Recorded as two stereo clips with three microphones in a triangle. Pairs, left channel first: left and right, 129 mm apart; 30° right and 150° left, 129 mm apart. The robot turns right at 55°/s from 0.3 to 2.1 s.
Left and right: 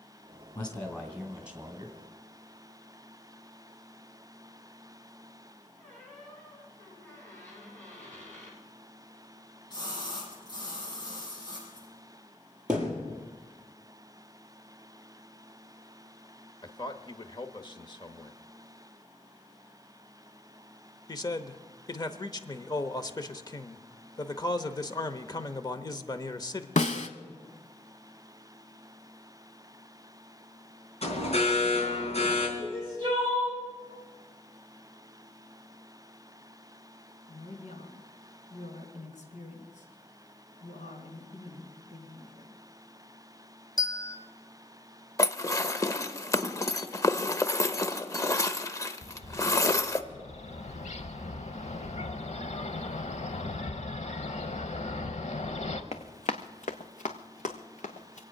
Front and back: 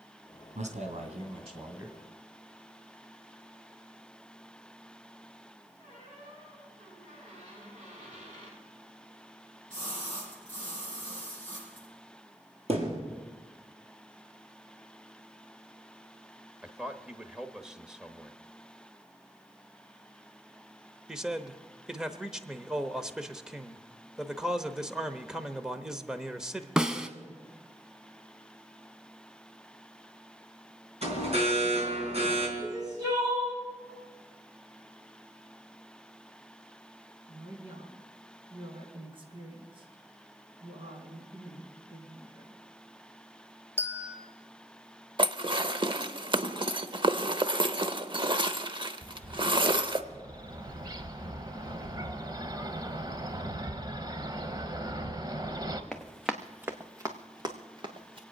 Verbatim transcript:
Must I lie here much longer? I thought he would help us in some way. He said, "It hath reached me, O auspicious king, that the cause of this army coming upon Isbanir's city..."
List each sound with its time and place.
0.6 s a man speaking: 140° left, 2.5 m; by 2.0 s 145° right, 2.5 m
5.8 s a squeak: 165° left, 9.5 m
9.7 s a splash: 150° left, 7.5 m
12.7 s a thud: 175° right, 4.5 m
16.6 s a man speaking: 70° left, 1.2 m
21.1 s a man speaking: 70° left, 0.9 m
26.8 s a snare drum: 65° left, 1.0 m
31.0 s an alarm: 120° left, 4 m
32.6 s crying: 145° right, 8.5 m
37.3 s a woman speaking: 105° left, 4.5 m
43.8 s a bell: 40° left, 1.9 m
45.2 s dishes clattering: 140° left, 0.7 m
49.0 s a bird: 100° left, 1.0 m
55.9 s running footsteps: 55° left, 1.2 m; by 58.2 s 105° left, 2 m